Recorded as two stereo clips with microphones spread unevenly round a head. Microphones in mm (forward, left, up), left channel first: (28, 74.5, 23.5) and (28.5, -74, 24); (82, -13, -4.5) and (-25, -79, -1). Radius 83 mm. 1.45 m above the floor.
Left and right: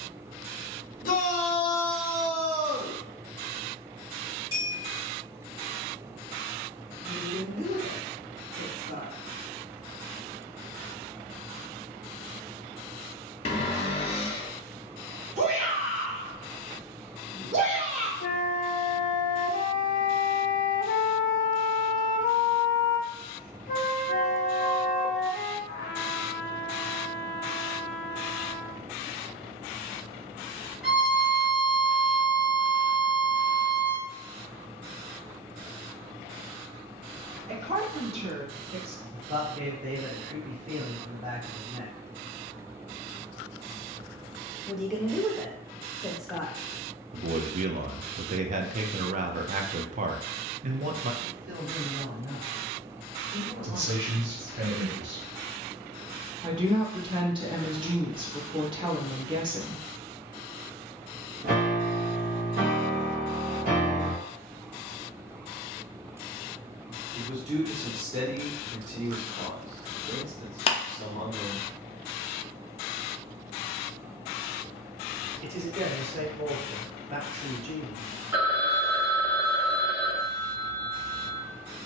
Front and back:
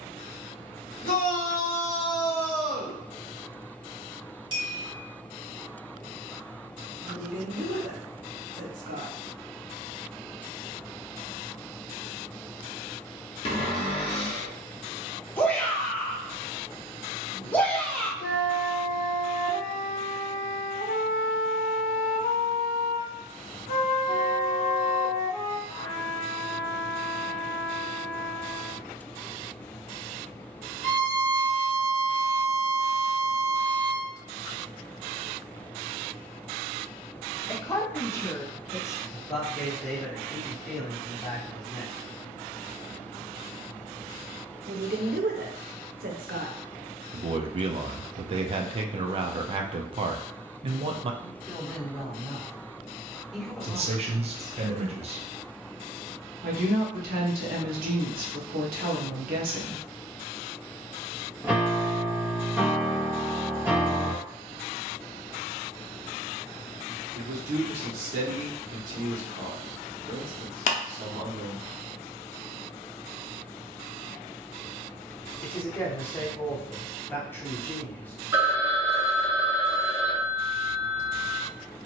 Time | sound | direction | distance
1.0 | a shout | 65° left | 0.9 m
4.5 | a bell | 150° right | 1.6 m
7.0 | a woman speaking | 140° right | 1.0 m
13.4 | a cupboard door | 60° left | 0.7 m
15.4 | a shout | 45° right | 1.3 m
18.2 | a flute | 60° left | 0.5 m
24.1 | a flute | 80° right | 0.8 m
25.7 | a trumpet | 90° left | 0.5 m
30.8 | a violin | straight behind | 0.9 m
37.5 | a woman speaking | 40° right | 1.0 m
39.1 | a man speaking | 55° right | 1.3 m
44.7 | a woman speaking | straight behind | 0.6 m
47.1 | a man speaking | 115° right | 0.5 m
51.2 | a woman speaking | 60° right | 1.4 m
53.6 | a man speaking | 110° right | 0.6 m
56.4 | a woman speaking | 155° right | 0.9 m
61.4 | a piano | 80° right | 1.0 m
67.2 | a man speaking | 140° right | 1.3 m
70.7 | a clap | 45° left | 0.5 m
75.4 | a man speaking | 40° right | 1.3 m
78.3 | a phone ringing | 140° right | 0.6 m